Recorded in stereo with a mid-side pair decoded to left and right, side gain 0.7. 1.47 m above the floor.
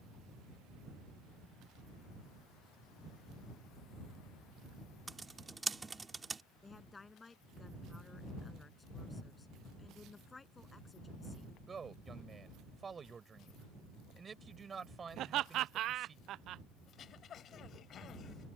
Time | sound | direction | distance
5.1 | typing on a keyboard | 15° right | ?
6.6 | a woman speaking | 20° left | ?
11.7 | a man speaking | 25° right | ?
15.2 | laughter | 50° right | ?
16.9 | throat clearing | 40° left | ?